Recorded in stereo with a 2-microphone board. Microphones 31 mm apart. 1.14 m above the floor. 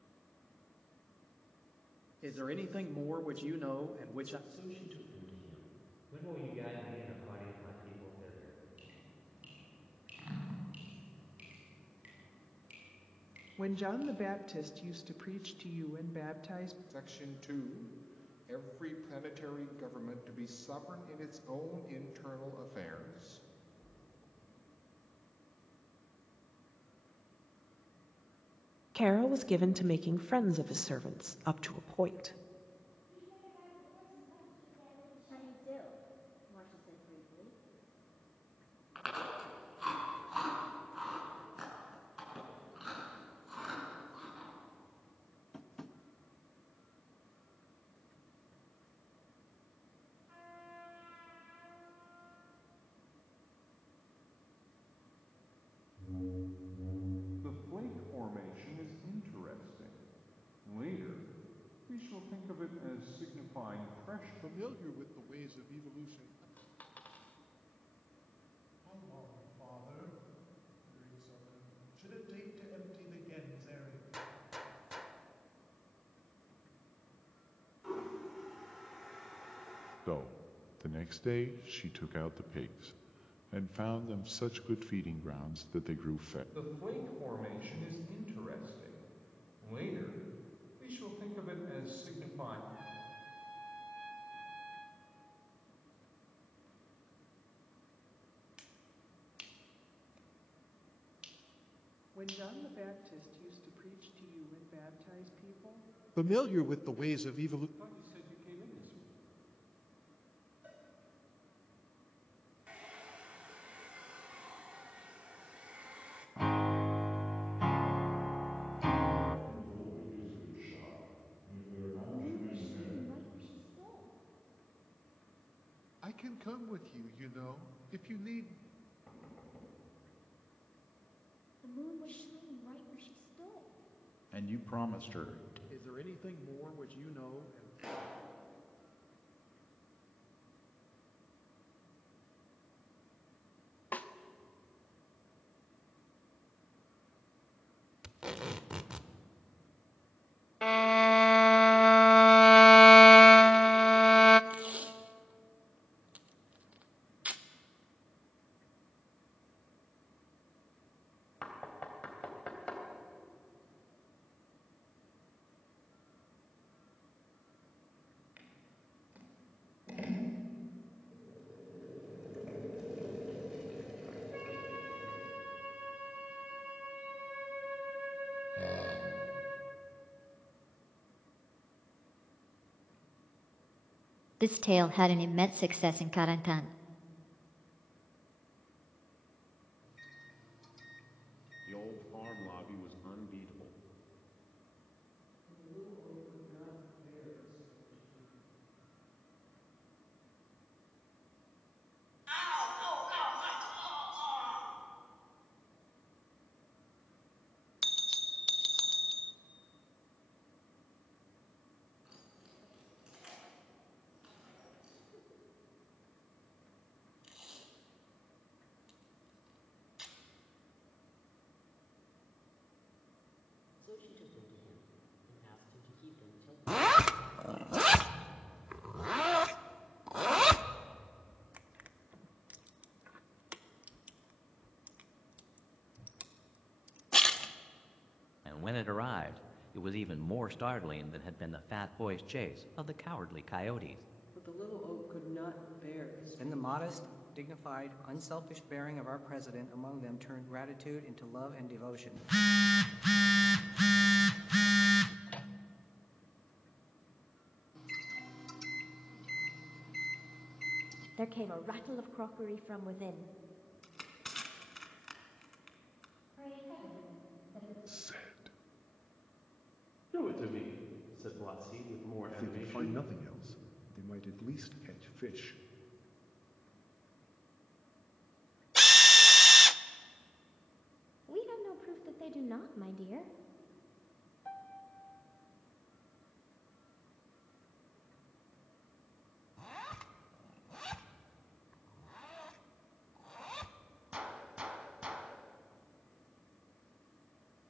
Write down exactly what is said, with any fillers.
Is there anything more which you know and which I... So she took him to him. When will you guide me and a party of my people thither? When John the Baptist used to preach to you and baptize... Section two. Every planetary government to be sovereign in its own internal affairs. Kara was given to making friends of his servants, up to a point. How do you do? Marcia said briefly. The flake formation is interesting. Later, we shall think of it as signifying fresh... Familiar with the ways of evolution. How long, Father? Should it take to empty the Gens area? So, the next day, she took out the pigs, and found them such good feeding grounds that they grew fat. The flake formation is interesting. Later, we shall think of it as signifying... When John the Baptist used to preach to you and baptize people... Familiar with the ways of evolution... I thought you said you came in this week. I can come with you, you know, if you need... The moon was shining right where she stood. And you promised her. Is there anything more which you know? And... This tale had an immense success in Karantan. The old farm lobby was unbeatable. So she took him to him, and asked him to keep him till... And when it arrived, it was even more startling than had been the fat boy's chase of the cowardly coyotes. But the little oak could not bear his... And the modest, dignified, unselfish bearing of our president among them turned gratitude into love and devotion. There came a rattle of crockery from within. Pray heaven that it was said. Do it to me, said Blasi with more if animation. If they could find nothing else, they might at least catch fish. We have no proof that they do not, my dear.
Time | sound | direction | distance
2.2 | a man speaking | 45° right (ahead or behind) | 1.4 m
4.5 | a man speaking | 5° left (ahead or behind) | 5 m
6.1 | a man speaking | 25° right (ahead or behind) | 4.5 m
8.8 | dripping | 60° right (ahead or behind) | 7.5 m
13.6 | a woman speaking | 20° right (ahead or behind) | 1.6 m
16.9 | a man speaking | 10° right (ahead or behind) | 2 m
23.8 | a splash | centre (ahead or behind) | 2 m
28.9 | a woman speaking | 20° right (ahead or behind) | 0.7 m
33.1 | a woman speaking | 50° right (ahead or behind) | 8 m
35.3 | a woman speaking | 50° left (ahead or behind) | 2.5 m
39.0 | chewing | 10° right (ahead or behind) | 7 m
45.5 | tapping | 10° left (ahead or behind) | 1.0 m
50.3 | a trumpet | 60° right (ahead or behind) | 9 m
56.0 | a whoosh | 15° right (ahead or behind) | 9.5 m
57.4 | a man speaking | 55° right (ahead or behind) | 2 m
64.4 | a man speaking | 50° right (ahead or behind) | 1.2 m
66.6 | a dropped coin | 70° left (ahead or behind) | 2.5 m
68.8 | a man speaking | 15° right (ahead or behind) | 6 m
74.1 | a gunshot | 15° right (ahead or behind) | 1.5 m
77.8 | a toilet flushing | 5° right (ahead or behind) | 4.5 m
80.1 | a man speaking | 25° right (ahead or behind) | 0.7 m
86.5 | a man speaking | 60° right (ahead or behind) | 4.5 m
92.7 | a trumpet | 40° right (ahead or behind) | 6.5 m
98.6 | a finger snap | 40° right (ahead or behind) | 2.5 m
102.2 | a woman speaking | 60° right (ahead or behind) | 2.5 m
106.2 | a man speaking | 20° left (ahead or behind) | 0.5 m
107.8 | a man speaking | 80° right | 3 m
110.6 | a cowbell | 80° right | 7 m
112.7 | a hair dryer | 45° right (ahead or behind) | 2 m
116.4 | a piano | 5° right (ahead or behind) | 1.5 m
119.4 | a man speaking | 35° right (ahead or behind) | 8 m
122.1 | a woman speaking | 45° right (ahead or behind) | 2.5 m
126.0 | a man speaking | 30° right (ahead or behind) | 1.3 m
129.1 | knocking | centre (ahead or behind) | 5.5 m
131.6 | a woman speaking | 50° left (ahead or behind) | 3 m
134.3 | a man speaking | 75° left (ahead or behind) | 1.7 m
135.7 | a man speaking | 50° left (ahead or behind) | 1.4 m
137.8 | a pop | 25° right (ahead or behind) | 5.5 m
143.9 | a snare drum | 70° left (ahead or behind) | 1.1 m
148.0 | tape being pulled | 25° right (ahead or behind) | 0.9 m
150.6 | a violin | 15° left (ahead or behind) | 0.6 m
154.5 | tape being pulled | 55° right (ahead or behind) | 0.9 m
161.4 | knocking | 35° left (ahead or behind) | 3.5 m
168.4 | scissors | 80° right | 3.5 m
171.1 | boiling | 25° right (ahead or behind) | 6 m
174.3 | a flute | 60° right (ahead or behind) | 3.5 m
178.6 | a squeak | 80° left | 2.5 m
184.4 | a woman speaking | 50° right (ahead or behind) | 0.5 m
189.8 | a microwave | 5° right (ahead or behind) | 3 m
191.7 | a man speaking | 75° left (ahead or behind) | 2 m
195.5 | a woman speaking | 55° right (ahead or behind) | 6.5 m
202.3 | a shout | 40° right (ahead or behind) | 7.5 m
207.8 | a bell | 20° left (ahead or behind) | 1.1 m
212.1 | keys jangling | 30° right (ahead or behind) | 9.5 m
215.1 | a giggle | 50° left (ahead or behind) | 5 m
217.2 | tape being pulled | 20° right (ahead or behind) | 3 m
223.8 | a man speaking | 65° left (ahead or behind) | 3.5 m
226.7 | a zipper | 20° right (ahead or behind) | 0.7 m
231.5 | crushing | 60° right (ahead or behind) | 0.9 m
237.1 | a splash | 20° left (ahead or behind) | 0.9 m
238.4 | a man speaking | centre (ahead or behind) | 0.7 m
244.3 | a woman speaking | 55° left (ahead or behind) | 3 m
246.4 | a man speaking | 10° right (ahead or behind) | 1.2 m
252.2 | a phone buzzing | centre (ahead or behind) | 0.7 m
255.3 | a microwave | 50° left (ahead or behind) | 0.8 m
257.8 | a microwave | 10° left (ahead or behind) | 1.6 m
261.2 | a woman speaking | 70° right (ahead or behind) | 1.5 m
263.8 | crushing | 5° left (ahead or behind) | 2.5 m
266.4 | a woman speaking | 5° left (ahead or behind) | 7 m
267.9 | whispering | 25° right (ahead or behind) | 0.6 m
270.1 | a woman speaking | 30° left (ahead or behind) | 2.5 m
272.3 | a man speaking | 20° left (ahead or behind) | 1.7 m
278.8 | a drill | 10° right (ahead or behind) | 0.5 m
281.3 | a woman speaking | centre (ahead or behind) | 1.1 m
284.4 | a piano | 50° left (ahead or behind) | 2.5 m
289.6 | a zipper | 25° left (ahead or behind) | 1.1 m
294.1 | a gunshot | 45° right (ahead or behind) | 2 m